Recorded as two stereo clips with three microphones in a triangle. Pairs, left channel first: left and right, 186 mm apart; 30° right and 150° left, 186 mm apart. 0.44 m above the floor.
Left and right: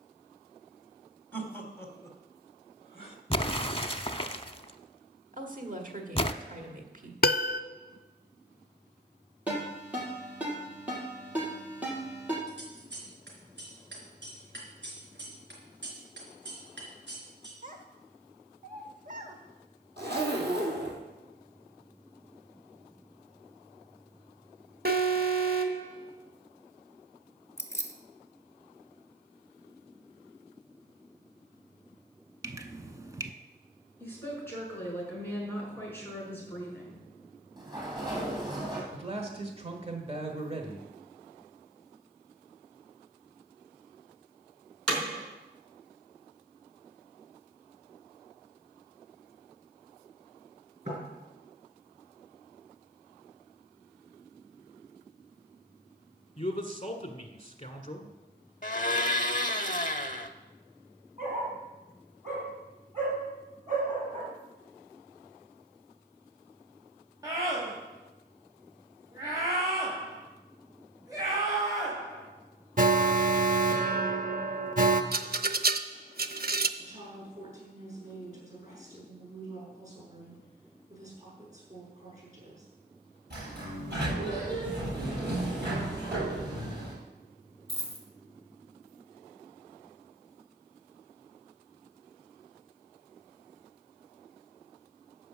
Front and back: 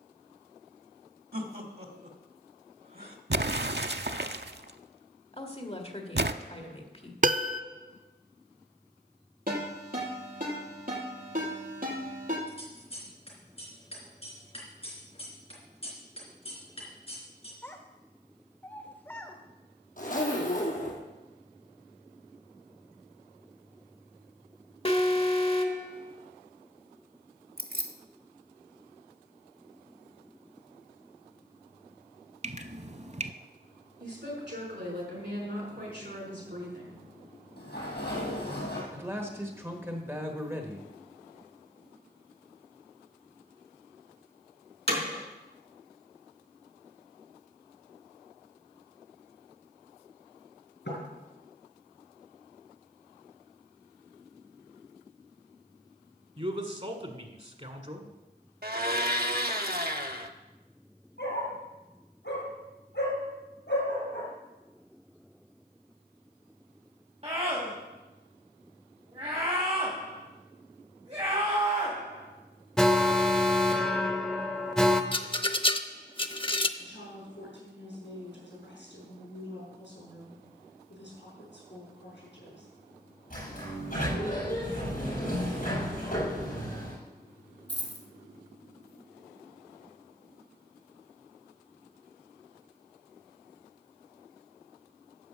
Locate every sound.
1.3 s laughter: 170° left, 2.5 m; by 3.2 s 135° left, 1.7 m
3.3 s an explosion: 145° left, 0.5 m
5.3 s a woman speaking: 75° right, 1.6 m
7.2 s a piano: 115° left, 0.5 m
9.5 s a ringtone: 170° right, 5 m
12.5 s scissors: 90° right, 4 m
17.6 s a child speaking: 105° right, 0.8 m
20.0 s a zipper: 70° right, 2.5 m
24.9 s an alarm: 80° right, 1.2 m
27.6 s keys jangling: 160° left, 0.9 m
32.4 s dripping: 160° right, 0.7 m
34.0 s a woman speaking: 170° left, 5.5 m
37.6 s a sliding door: 30° right, 4 m
38.9 s a man speaking: 135° right, 1.4 m
44.9 s hammering: 175° left, 5 m
50.9 s knocking: 40° right, 5.5 m
56.4 s a man speaking: 120° left, 1.7 m
58.6 s a blender: 125° left, 0.8 m
61.2 s a dog barking: 45° right, 4.5 m
67.2 s a scream: 160° right, 2.5 m
72.8 s an alarm: 115° right, 0.8 m
75.1 s a rattle: 90° right, 0.6 m
76.8 s a woman speaking: 40° right, 7 m
83.3 s a sliding door: 70° right, 7.5 m
87.7 s a dropped coin: 30° right, 2.5 m